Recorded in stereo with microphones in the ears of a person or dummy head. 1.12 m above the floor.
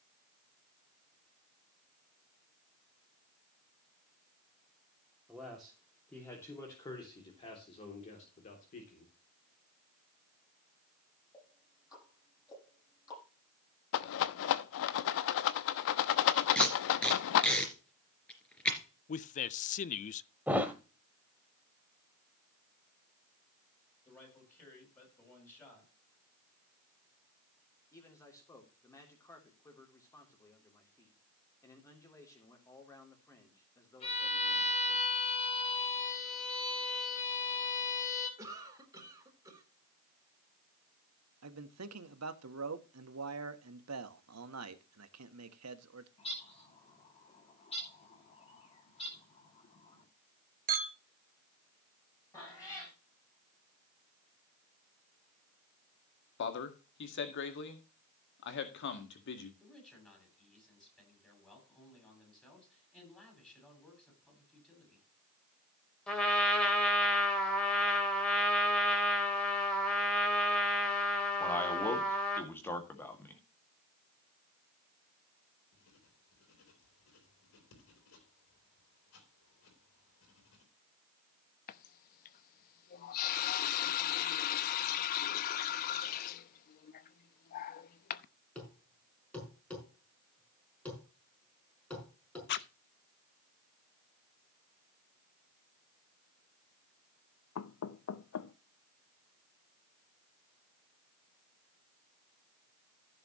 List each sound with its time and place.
5.3 s a man speaking: centre (ahead or behind), 2.5 m; by 9.1 s 50° left (ahead or behind), 3 m
11.3 s ticking: 20° left (ahead or behind), 10 m
13.9 s a rattle: 65° left (ahead or behind), 0.7 m
16.6 s tape being pulled: 5° left (ahead or behind), 3 m
19.1 s a man speaking: 40° left (ahead or behind), 0.6 m
20.5 s a thud: 5° right (ahead or behind), 1.2 m
24.1 s a man speaking: 15° left (ahead or behind), 7.5 m
27.9 s a man speaking: 15° left (ahead or behind), 3.5 m
34.0 s a violin: 35° left (ahead or behind), 7 m
38.4 s a cough: 15° right (ahead or behind), 3.5 m
41.4 s a man speaking: 85° right, 1.3 m
46.2 s a bird: 30° left (ahead or behind), 3 m
50.7 s a clink: 45° right (ahead or behind), 0.8 m
52.3 s a cat meowing: 20° left (ahead or behind), 7 m
56.4 s a man speaking: 60° left (ahead or behind), 1.8 m
59.6 s a man speaking: 10° left (ahead or behind), 7 m
66.1 s a trumpet: centre (ahead or behind), 3 m
71.4 s a man speaking: 10° left (ahead or behind), 2 m
75.7 s writing: 85° left, 3.5 m
81.7 s a running tap: 50° left (ahead or behind), 0.7 m
88.5 s a thud: 10° left (ahead or behind), 5 m
92.5 s a zipper: 55° left (ahead or behind), 0.6 m
97.5 s knocking: 80° left, 0.8 m